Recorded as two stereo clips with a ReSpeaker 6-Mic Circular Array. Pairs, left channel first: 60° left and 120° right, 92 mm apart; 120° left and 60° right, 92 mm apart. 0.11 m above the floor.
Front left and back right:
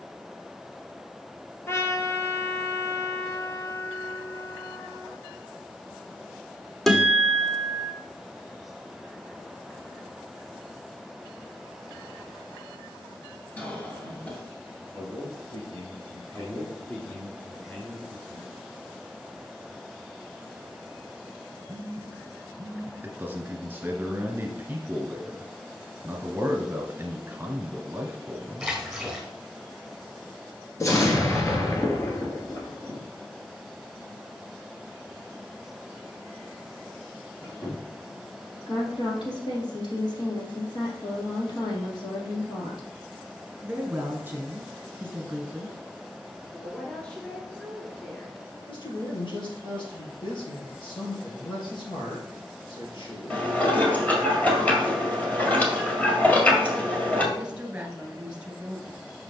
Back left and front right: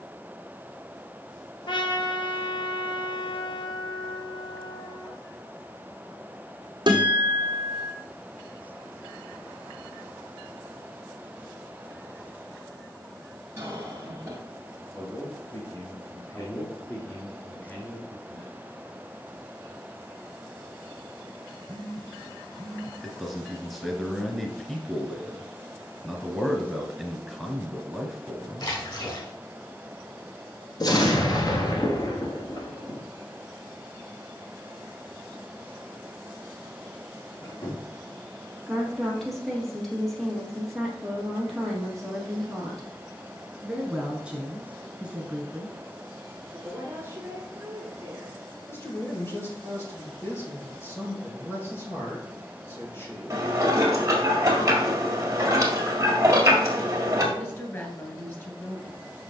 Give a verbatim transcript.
It doesn't even say there are any people there. Not a word about any kind of life form. Garth dropped his face into his hands and sat for a long time absorbed in thought. Very well, Jim, he said briefly. Why not should I know it there? Mister Reardon just has to be busy with something, bless his heart, said she. Mister Rattler used her robe.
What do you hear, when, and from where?
1.7 s a trumpet: 115° left, 0.8 m
6.9 s a guitar: 25° right, 1.5 m
13.6 s a cough: 5° right, 2.5 m
14.9 s a man speaking: 80° left, 1.6 m
16.3 s a man speaking: 110° left, 1.2 m
21.7 s a phone buzzing: 85° right, 0.7 m
23.0 s a man speaking: 155° right, 1.3 m
28.6 s a splash: 150° left, 3 m
30.8 s an explosion: 100° left, 1.4 m
37.4 s a squeak: 110° left, 2.5 m
38.7 s a woman speaking: 30° left, 2.5 m
43.6 s a woman speaking: 115° right, 1.5 m
46.5 s a woman speaking: 15° right, 1.8 m
48.7 s a man speaking: 60° left, 2.5 m
53.3 s dishes clattering: 10° right, 1.9 m
57.4 s a woman speaking: 170° left, 1.6 m